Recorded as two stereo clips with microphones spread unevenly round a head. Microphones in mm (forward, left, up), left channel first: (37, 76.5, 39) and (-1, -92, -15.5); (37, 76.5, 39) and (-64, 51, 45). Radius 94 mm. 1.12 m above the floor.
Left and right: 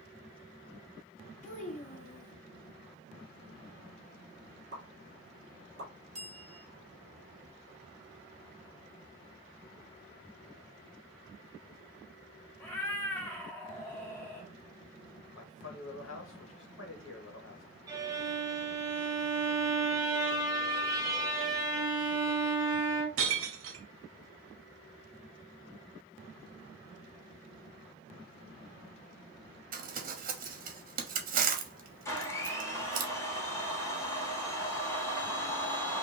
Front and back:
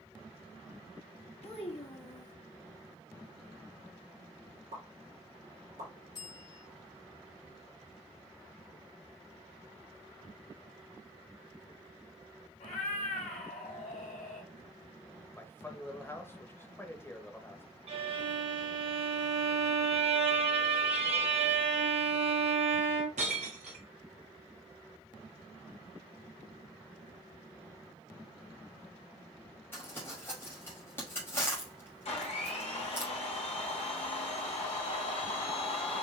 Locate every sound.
1.4 s a child speaking: 35° left, 1.4 m
4.7 s a pop: 130° right, 2.5 m
6.2 s a bell: 50° right, 1.1 m
12.6 s a cat meowing: 5° left, 1.1 m
15.3 s a man speaking: 75° left, 1.3 m
17.9 s a violin: 160° right, 1.1 m
23.2 s breaking glass: 125° right, 0.9 m
29.7 s crumpling: 60° right, 1.1 m
32.0 s a blender: straight ahead, 1.3 m